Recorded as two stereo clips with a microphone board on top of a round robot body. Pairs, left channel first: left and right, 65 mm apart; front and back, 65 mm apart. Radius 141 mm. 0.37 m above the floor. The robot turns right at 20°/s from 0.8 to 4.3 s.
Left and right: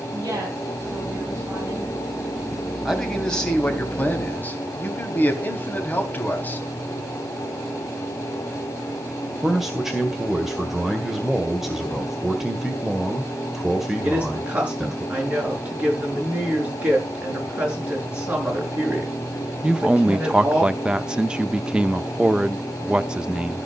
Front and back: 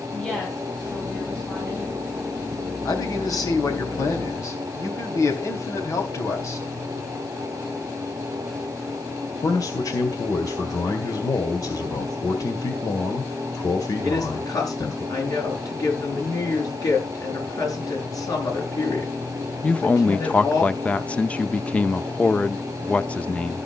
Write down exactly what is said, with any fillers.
Yes, slowly responding. I begin to see what your plan is. You can be of infinite help to us. The furnace which he employs for drying his molds is about fourteen feet long, twelve feet It is high. the custom, I know, to give them a New Year's gift and a present at some other period. You've But only can it talked all like that since you became a horrid what's-his-name.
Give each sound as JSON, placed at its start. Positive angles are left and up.
{"t": 0.1, "sound": "a woman speaking", "azimuth_deg": -90, "distance_m": 5.5}
{"t": 2.9, "sound": "a man speaking", "azimuth_deg": 5, "distance_m": 4.0}
{"t": 9.4, "sound": "a man speaking", "azimuth_deg": -5, "distance_m": 2.0}
{"t": 14.0, "sound": "a woman speaking", "azimuth_deg": -20, "distance_m": 7.0}
{"t": 19.6, "sound": "a man speaking", "azimuth_deg": -35, "distance_m": 0.9}